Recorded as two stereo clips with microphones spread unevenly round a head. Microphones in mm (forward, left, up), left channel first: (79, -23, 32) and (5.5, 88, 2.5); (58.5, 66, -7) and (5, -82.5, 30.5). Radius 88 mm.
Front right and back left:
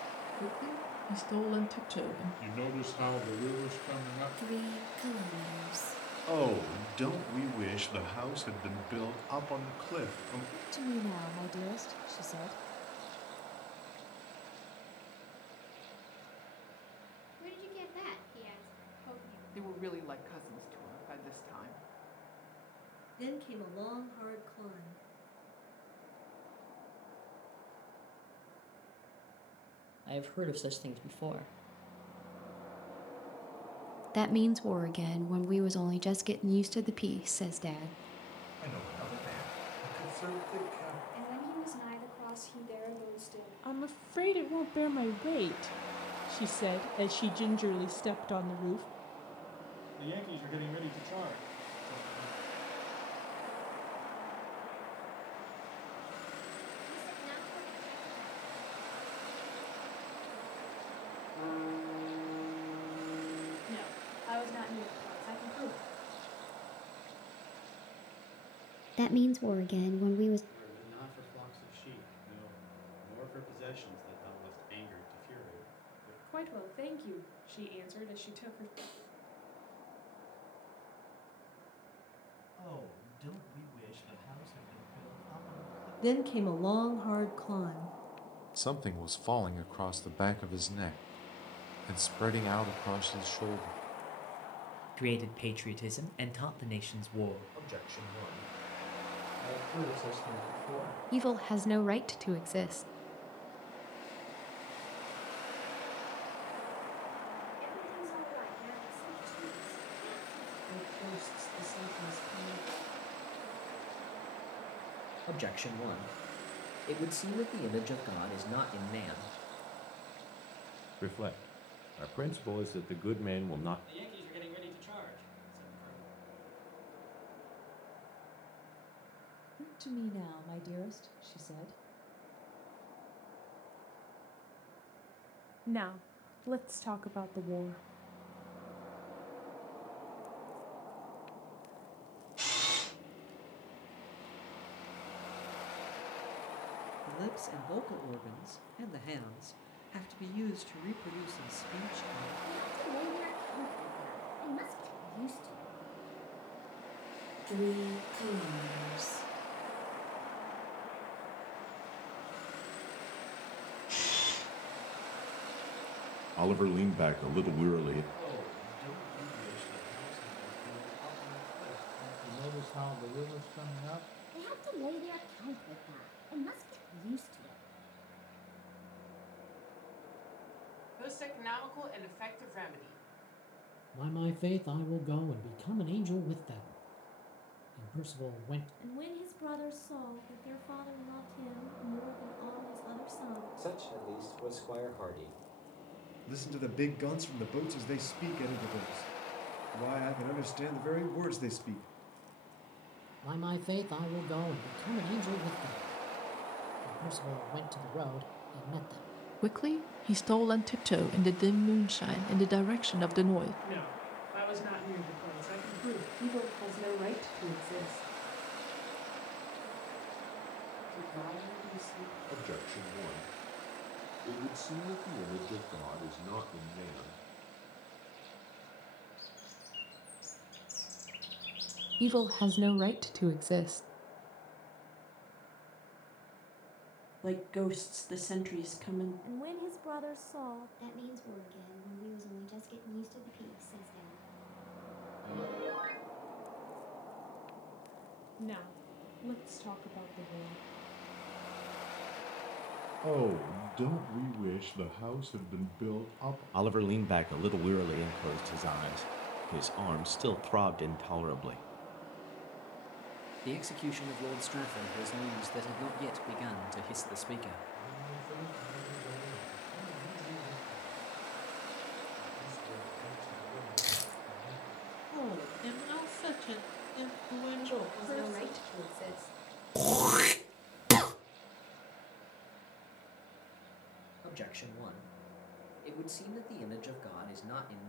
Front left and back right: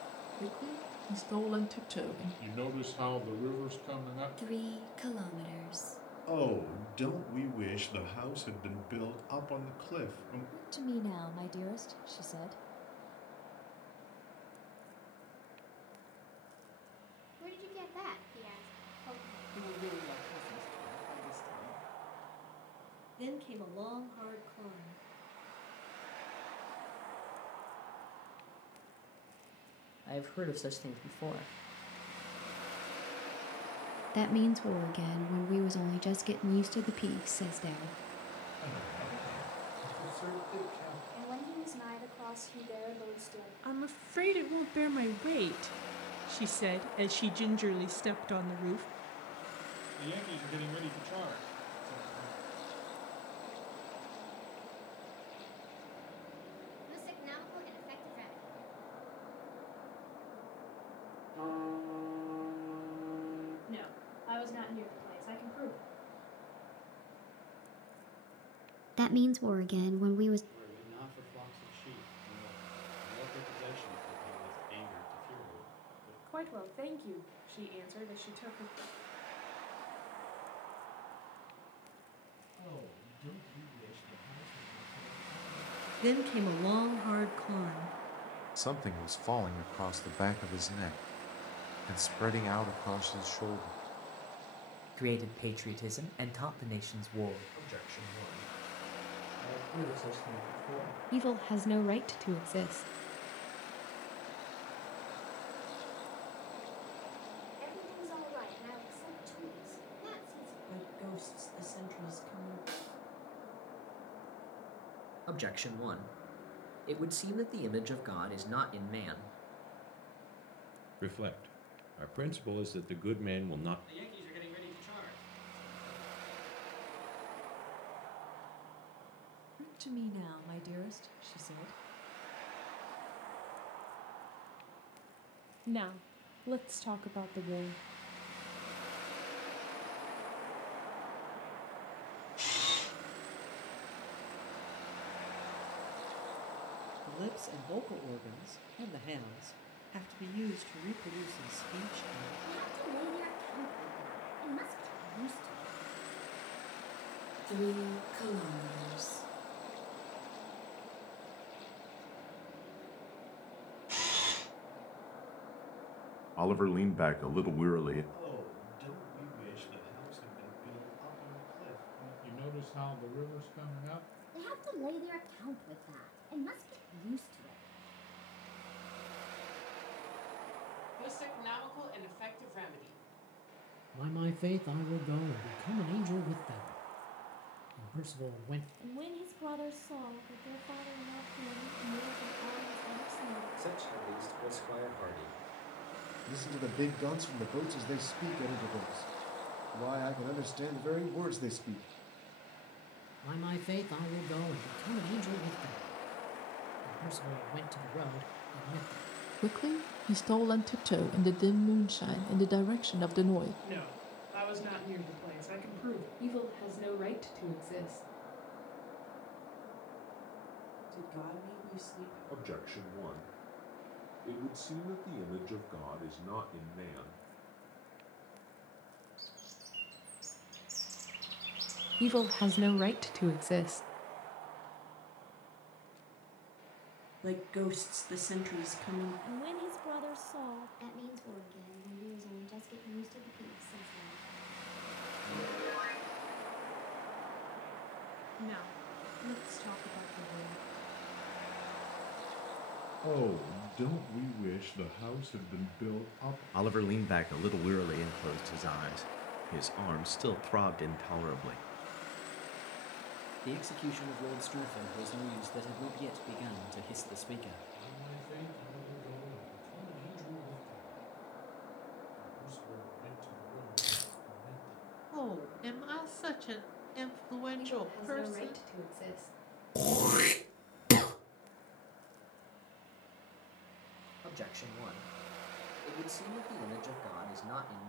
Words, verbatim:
Quickly he stole on tiptoe. You notice how the river's coming up? Three kilometers. Oh, don't we wish the house had been built up on the cliff? Um, Come to me now, my dearest, she said. Where did you get that? He asked. Oh, they were really like cousins by this time. Then came a long, hard climb. I've heard of such things before. That means war again when we was only just getting used to the peace, says Dad. I know how that. Conservative Catholic. And when he was nigh the cross, he there alone stood. I'm afraid it won't bear my weight, she said as she gingerly stepped on the roof. The Yankees are getting ready to charge. That means war again when we was... Were it not for flocks of sheep, no, no other possessions that he was angered to fear over. Quite well, thank you, she answered as she took her... Oh, don't you wish the house had been... Then came a long, hard climb. Something was falling across the back of his neck and spreading out across his shoulder. Created patriotism and taught the nation's war. Objection one. I've heard of such things before. Evil has no right to exist. Everything's all right now except trees. Like ghosts, the sentence coming. Objection one. It would seem that the image of God is not in man. Reflect. Our principle is that the good man will not... The Yankees are getting ready to charge. Come to me now, my dearest, she said. Now, let's talk about the war. The lips and vocal organs, and the hands, have to be used to reproduce in speech and... You have to learn how to count them. You must get used to it. Three kilometers. Oliver leaned back a little wearily. Oh, don't you wish the house had been built up on the cliff? You notice how the river's coming up? They have to lay their account with that. And must get used to it. Most economical and effective remedy. By my faith, I will go and become an angel with them. And Percival went. And when his brothers saw that their father loved him more than all his other sons. Such, at least, was Squire Hardy. Listen to the big guns from the boats as they speak at intervals. Why, I can understand the very words they speak. By my faith, I will go and become an angel with them. And Percival went to the road and met them. Quickly, he stole on tiptoe in the dim moonshine in the direction of the noise. No, I was not near the place. I can prove evil has no right to exist. Did God let you sleep? Objection one. It would seem that the image of God is not in man. Evil has no right to exist. Like ghosts, the sentries coming. And when his brothers saw... That means war again, when we was only just getting used to the peace since then. Now, let's talk about the war. Oh, don't we wish the house had been built up? Oliver leaned back a little wearily and closed his eyes. His arms still throbbed intolerably. The execution of Lord Strafford was news that had not yet begun to hiss the speaker. Oh, and now such an influential person. Has no right to exist. Objection one. It would seem that the image of God is not in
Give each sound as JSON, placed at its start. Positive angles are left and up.
{"t": 0.3, "sound": "a woman speaking", "azimuth_deg": -55, "distance_m": 2.0}
{"t": 2.4, "sound": "a man speaking", "azimuth_deg": -50, "distance_m": 2.0}
{"t": 4.4, "sound": "a woman speaking", "azimuth_deg": 160, "distance_m": 1.3}
{"t": 6.3, "sound": "a man speaking", "azimuth_deg": 40, "distance_m": 1.8}
{"t": 10.5, "sound": "a woman speaking", "azimuth_deg": 15, "distance_m": 1.1}
{"t": 17.4, "sound": "a woman speaking", "azimuth_deg": -35, "distance_m": 3.0}
{"t": 19.6, "sound": "a woman speaking", "azimuth_deg": 25, "distance_m": 1.5}
{"t": 23.2, "sound": "a woman speaking", "azimuth_deg": -55, "distance_m": 3.0}
{"t": 30.1, "sound": "a man speaking", "azimuth_deg": 130, "distance_m": 1.1}
{"t": 34.1, "sound": "a woman speaking", "azimuth_deg": 40, "distance_m": 1.0}
{"t": 38.6, "sound": "a man speaking", "azimuth_deg": 15, "distance_m": 5.5}
{"t": 41.1, "sound": "a woman speaking", "azimuth_deg": -35, "distance_m": 2.5}
{"t": 43.6, "sound": "a woman speaking", "azimuth_deg": -120, "distance_m": 0.6}
{"t": 50.0, "sound": "a man speaking", "azimuth_deg": -170, "distance_m": 1.5}
{"t": 56.9, "sound": "a woman speaking", "azimuth_deg": -80, "distance_m": 2.0}
{"t": 61.3, "sound": "a trumpet", "azimuth_deg": -45, "distance_m": 2.0}
{"t": 63.7, "sound": "a woman speaking", "azimuth_deg": 25, "distance_m": 4.5}
{"t": 69.0, "sound": "a woman speaking", "azimuth_deg": -110, "distance_m": 0.6}
{"t": 70.5, "sound": "a man speaking", "azimuth_deg": -65, "distance_m": 3.5}
{"t": 76.3, "sound": "a woman speaking", "azimuth_deg": -30, "distance_m": 2.0}
{"t": 78.8, "sound": "a snare drum", "azimuth_deg": 70, "distance_m": 4.0}
{"t": 82.6, "sound": "a man speaking", "azimuth_deg": 30, "distance_m": 6.0}
{"t": 86.0, "sound": "a woman speaking", "azimuth_deg": -125, "distance_m": 0.9}
{"t": 88.6, "sound": "a man speaking", "azimuth_deg": 5, "distance_m": 0.9}
{"t": 95.0, "sound": "a man speaking", "azimuth_deg": -35, "distance_m": 1.2}
{"t": 97.5, "sound": "a man speaking", "azimuth_deg": 65, "distance_m": 3.5}
{"t": 99.4, "sound": "a man speaking", "azimuth_deg": 30, "distance_m": 4.0}
{"t": 101.1, "sound": "a woman speaking", "azimuth_deg": 40, "distance_m": 0.8}
{"t": 107.6, "sound": "a woman speaking", "azimuth_deg": -25, "distance_m": 5.0}
{"t": 110.7, "sound": "a woman speaking", "azimuth_deg": 5, "distance_m": 4.0}
{"t": 112.7, "sound": "a snare drum", "azimuth_deg": -150, "distance_m": 1.9}
{"t": 115.3, "sound": "a man speaking", "azimuth_deg": -105, "distance_m": 1.2}
{"t": 121.0, "sound": "a man speaking", "azimuth_deg": -135, "distance_m": 0.9}
{"t": 123.9, "sound": "a man speaking", "azimuth_deg": 85, "distance_m": 4.5}
{"t": 129.6, "sound": "a woman speaking", "azimuth_deg": -125, "distance_m": 1.1}
{"t": 135.7, "sound": "a woman speaking", "azimuth_deg": -175, "distance_m": 0.6}
{"t": 142.4, "sound": "a camera shutter", "azimuth_deg": 30, "distance_m": 5.5}
{"t": 147.1, "sound": "a man speaking", "azimuth_deg": -65, "distance_m": 1.3}
{"t": 152.4, "sound": "a woman speaking", "azimuth_deg": -95, "distance_m": 2.5}
{"t": 157.5, "sound": "a woman speaking", "azimuth_deg": 90, "distance_m": 2.5}
{"t": 163.9, "sound": "a camera shutter", "azimuth_deg": -30, "distance_m": 3.0}
{"t": 166.4, "sound": "a man speaking", "azimuth_deg": 140, "distance_m": 0.8}
{"t": 168.1, "sound": "a man speaking", "azimuth_deg": 25, "distance_m": 5.5}
{"t": 172.2, "sound": "a man speaking", "azimuth_deg": 70, "distance_m": 1.3}
{"t": 174.3, "sound": "a woman speaking", "azimuth_deg": 175, "distance_m": 1.1}
{"t": 181.0, "sound": "a woman speaking", "azimuth_deg": 20, "distance_m": 6.0}
{"t": 183.9, "sound": "a man speaking", "azimuth_deg": -100, "distance_m": 0.9}
{"t": 188.8, "sound": "a woman speaking", "azimuth_deg": -55, "distance_m": 1.6}
{"t": 193.6, "sound": "a man speaking", "azimuth_deg": -125, "distance_m": 2.5}
{"t": 196.3, "sound": "a man speaking", "azimuth_deg": -45, "distance_m": 1.4}
{"t": 203.2, "sound": "a man speaking", "azimuth_deg": 70, "distance_m": 1.0}
{"t": 209.4, "sound": "a woman speaking", "azimuth_deg": 45, "distance_m": 0.5}
{"t": 213.6, "sound": "a woman speaking", "azimuth_deg": -80, "distance_m": 2.5}
{"t": 216.2, "sound": "a woman speaking", "azimuth_deg": 50, "distance_m": 2.0}
{"t": 220.9, "sound": "a woman speaking", "azimuth_deg": 40, "distance_m": 4.5}
{"t": 222.3, "sound": "a man speaking", "azimuth_deg": 175, "distance_m": 1.2}
{"t": 229.2, "sound": "a bird", "azimuth_deg": -90, "distance_m": 0.7}
{"t": 232.0, "sound": "a woman speaking", "azimuth_deg": 145, "distance_m": 0.6}
{"t": 237.2, "sound": "a woman speaking", "azimuth_deg": -145, "distance_m": 2.0}
{"t": 239.2, "sound": "a woman speaking", "azimuth_deg": -170, "distance_m": 0.6}
{"t": 240.8, "sound": "a woman speaking", "azimuth_deg": -15, "distance_m": 4.0}
{"t": 245.2, "sound": "a piano", "azimuth_deg": 70, "distance_m": 1.7}
{"t": 248.4, "sound": "a woman speaking", "azimuth_deg": -115, "distance_m": 1.8}
{"t": 253.0, "sound": "a man speaking", "azimuth_deg": 85, "distance_m": 1.0}
{"t": 256.5, "sound": "a man speaking", "azimuth_deg": 90, "distance_m": 0.7}
{"t": 263.4, "sound": "a man speaking", "azimuth_deg": 40, "distance_m": 1.5}
{"t": 267.7, "sound": "a man speaking", "azimuth_deg": 55, "distance_m": 4.5}
{"t": 273.8, "sound": "crumpling", "azimuth_deg": 5, "distance_m": 1.9}
{"t": 275.1, "sound": "a woman speaking", "azimuth_deg": -10, "distance_m": 1.8}
{"t": 277.6, "sound": "a woman speaking", "azimuth_deg": 35, "distance_m": 5.0}
{"t": 279.8, "sound": "throat clearing", "azimuth_deg": 35, "distance_m": 1.0}
{"t": 284.2, "sound": "a man speaking", "azimuth_deg": -40, "distance_m": 2.0}